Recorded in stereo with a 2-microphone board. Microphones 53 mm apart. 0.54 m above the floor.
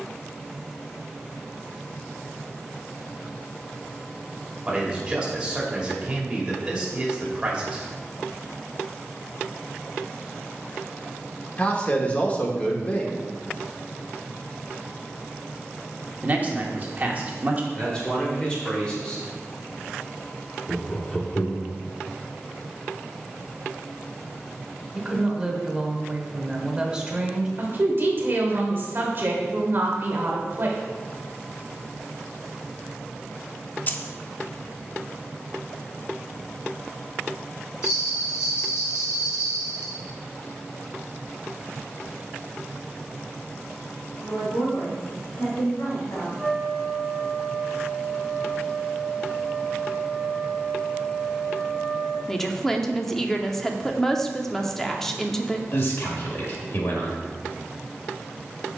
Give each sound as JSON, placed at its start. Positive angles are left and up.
{"t": 4.7, "sound": "a man speaking", "side_deg": -15, "distance_m": 2.5}
{"t": 11.6, "sound": "a man speaking", "side_deg": 30, "distance_m": 1.2}
{"t": 16.2, "sound": "a man speaking", "side_deg": -30, "distance_m": 1.3}
{"t": 17.8, "sound": "a man speaking", "side_deg": 20, "distance_m": 1.8}
{"t": 20.7, "sound": "laughter", "side_deg": 15, "distance_m": 0.8}
{"t": 24.9, "sound": "a woman speaking", "side_deg": -15, "distance_m": 1.4}
{"t": 27.6, "sound": "a woman speaking", "side_deg": -45, "distance_m": 1.8}
{"t": 33.9, "sound": "keys jangling", "side_deg": 35, "distance_m": 0.6}
{"t": 37.8, "sound": "a bell", "side_deg": 60, "distance_m": 2.0}
{"t": 44.2, "sound": "a woman speaking", "side_deg": 75, "distance_m": 3.0}
{"t": 46.4, "sound": "a flute", "side_deg": 5, "distance_m": 0.8}
{"t": 52.3, "sound": "a woman speaking", "side_deg": 10, "distance_m": 0.7}
{"t": 55.7, "sound": "a man speaking", "side_deg": 55, "distance_m": 1.8}